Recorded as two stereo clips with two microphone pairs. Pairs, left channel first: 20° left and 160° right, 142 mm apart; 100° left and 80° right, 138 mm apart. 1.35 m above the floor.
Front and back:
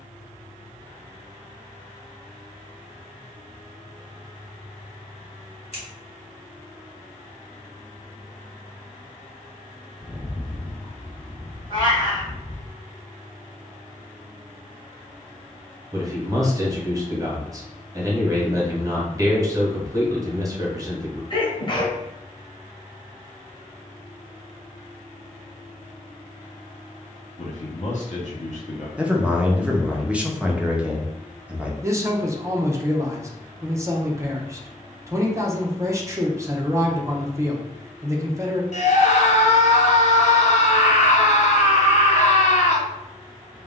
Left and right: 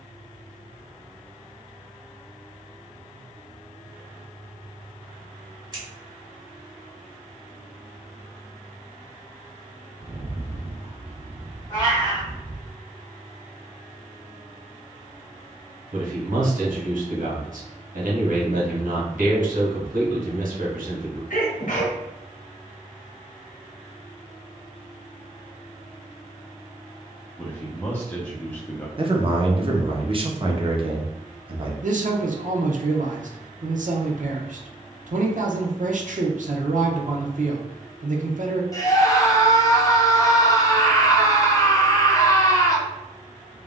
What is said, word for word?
But if he must introduce the gods, at any rate let him not dare so completely to misrepresent the Greek. But if he must introduce the gods. Never mind, never mind. We shall find her again. And by this hope was almost realized when it suddenly perished. Twenty thousand fresh troops had arrived upon the field, and the Confederate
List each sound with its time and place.
5.7 s scissors: 25° right, 1.3 m
10.0 s a rattle: 65° right, 0.7 m
11.7 s a cat meowing: 50° left, 1.4 m
15.9 s a man speaking: 95° right, 1.0 m
21.3 s a sneeze: 75° left, 0.8 m
27.4 s a man speaking: 25° left, 0.6 m
29.0 s a man speaking: 85° right, 0.5 m
31.8 s a man speaking: 95° right, 0.6 m
38.7 s a scream: 40° left, 0.8 m